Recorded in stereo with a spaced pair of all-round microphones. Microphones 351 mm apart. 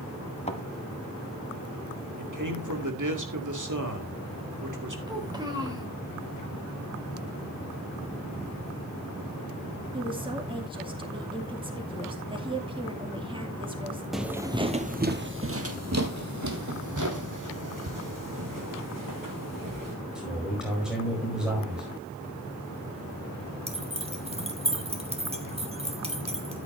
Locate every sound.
0.5 s a thud: 20° left (ahead or behind), 1.3 m
2.2 s a man speaking: 60° right (ahead or behind), 2.5 m
5.1 s a child speaking: 10° right (ahead or behind), 3.5 m
9.9 s a woman speaking: 15° right (ahead or behind), 2.5 m
14.1 s footsteps: centre (ahead or behind), 1.2 m; by 19.9 s 65° right (ahead or behind), 4 m
20.1 s a man speaking: centre (ahead or behind), 5 m
23.7 s keys jangling: 15° right (ahead or behind), 1.6 m